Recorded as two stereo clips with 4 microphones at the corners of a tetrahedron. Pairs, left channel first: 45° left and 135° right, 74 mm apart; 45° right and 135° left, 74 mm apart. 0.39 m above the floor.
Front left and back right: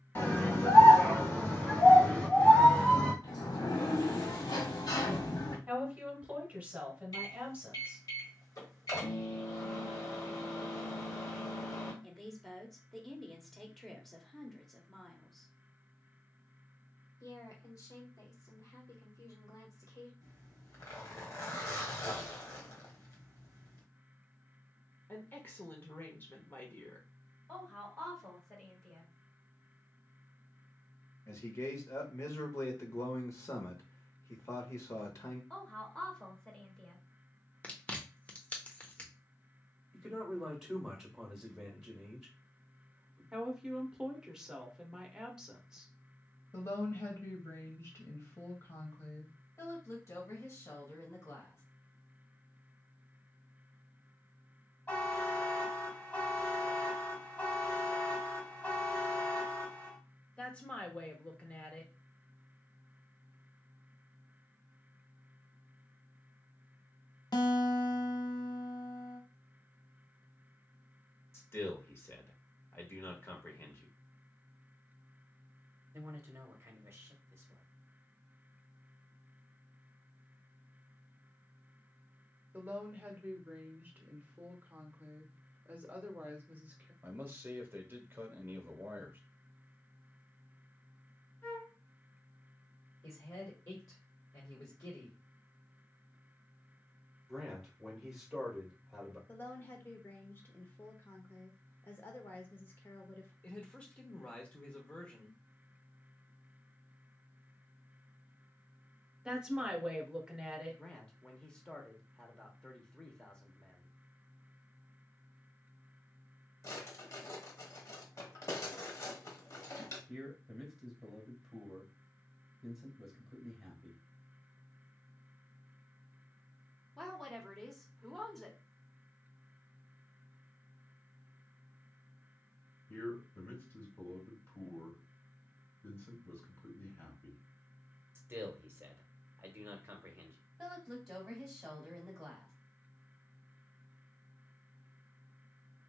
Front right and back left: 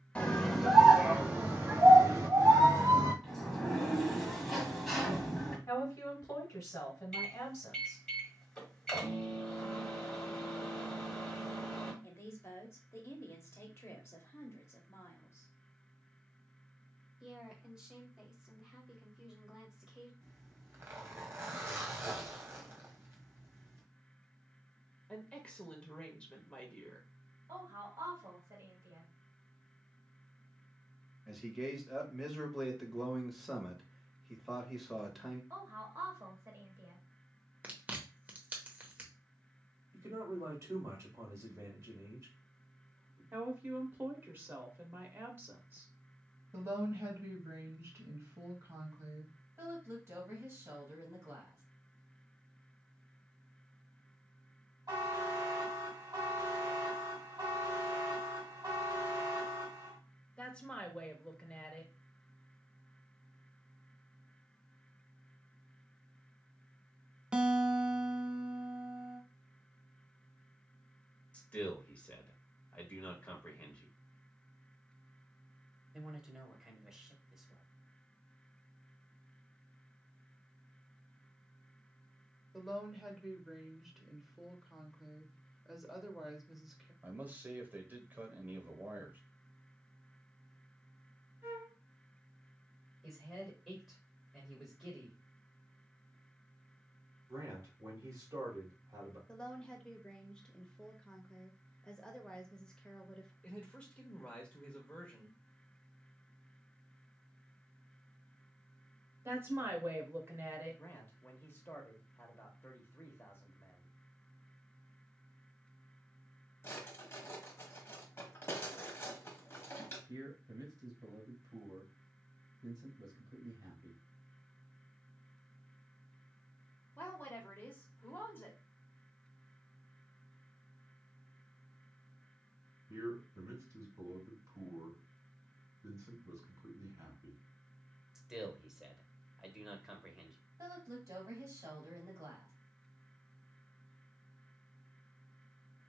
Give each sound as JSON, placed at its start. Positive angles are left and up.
{"t": 0.1, "sound": "a scream", "azimuth_deg": 15, "distance_m": 1.0}
{"t": 3.2, "sound": "a sliding door", "azimuth_deg": 40, "distance_m": 1.3}
{"t": 5.7, "sound": "a woman speaking", "azimuth_deg": -75, "distance_m": 1.4}
{"t": 7.1, "sound": "a microwave", "azimuth_deg": 30, "distance_m": 1.4}
{"t": 12.0, "sound": "a woman speaking", "azimuth_deg": -40, "distance_m": 1.0}
{"t": 17.2, "sound": "a woman speaking", "azimuth_deg": 60, "distance_m": 1.3}
{"t": 20.2, "sound": "a zipper", "azimuth_deg": 85, "distance_m": 1.2}
{"t": 25.1, "sound": "a woman speaking", "azimuth_deg": 15, "distance_m": 1.0}
{"t": 27.5, "sound": "a woman speaking", "azimuth_deg": 125, "distance_m": 1.8}
{"t": 31.3, "sound": "a man speaking", "azimuth_deg": 45, "distance_m": 1.0}
{"t": 35.5, "sound": "a woman speaking", "azimuth_deg": 120, "distance_m": 1.2}
{"t": 37.6, "sound": "chewing", "azimuth_deg": 95, "distance_m": 0.8}
{"t": 39.9, "sound": "a man speaking", "azimuth_deg": 145, "distance_m": 1.7}
{"t": 43.3, "sound": "a woman speaking", "azimuth_deg": 155, "distance_m": 1.0}
{"t": 46.5, "sound": "a woman speaking", "azimuth_deg": 90, "distance_m": 1.7}
{"t": 49.6, "sound": "a woman speaking", "azimuth_deg": 90, "distance_m": 1.8}
{"t": 54.9, "sound": "a buzzer", "azimuth_deg": 110, "distance_m": 1.9}
{"t": 60.4, "sound": "a woman speaking", "azimuth_deg": 5, "distance_m": 0.8}
{"t": 67.3, "sound": "a guitar", "azimuth_deg": 60, "distance_m": 0.5}
{"t": 71.3, "sound": "a man speaking", "azimuth_deg": 15, "distance_m": 1.0}
{"t": 75.9, "sound": "a man speaking", "azimuth_deg": -150, "distance_m": 1.0}
{"t": 82.5, "sound": "a woman speaking", "azimuth_deg": -145, "distance_m": 1.0}
{"t": 87.0, "sound": "a man speaking", "azimuth_deg": -175, "distance_m": 1.0}
{"t": 91.4, "sound": "a flute", "azimuth_deg": 95, "distance_m": 1.4}
{"t": 93.0, "sound": "a man speaking", "azimuth_deg": 45, "distance_m": 1.6}
{"t": 97.3, "sound": "a man speaking", "azimuth_deg": 140, "distance_m": 1.8}
{"t": 99.3, "sound": "a woman speaking", "azimuth_deg": 20, "distance_m": 0.8}
{"t": 103.4, "sound": "a man speaking", "azimuth_deg": 0, "distance_m": 1.0}
{"t": 109.2, "sound": "a woman speaking", "azimuth_deg": 155, "distance_m": 1.0}
{"t": 110.8, "sound": "a man speaking", "azimuth_deg": -20, "distance_m": 1.0}
{"t": 116.6, "sound": "a drawer", "azimuth_deg": 5, "distance_m": 0.9}
{"t": 120.1, "sound": "a man speaking", "azimuth_deg": 145, "distance_m": 1.8}
{"t": 127.0, "sound": "a woman speaking", "azimuth_deg": -40, "distance_m": 1.1}
{"t": 132.9, "sound": "a man speaking", "azimuth_deg": 100, "distance_m": 2.0}
{"t": 138.2, "sound": "a man speaking", "azimuth_deg": -150, "distance_m": 0.9}
{"t": 140.6, "sound": "a woman speaking", "azimuth_deg": 145, "distance_m": 2.0}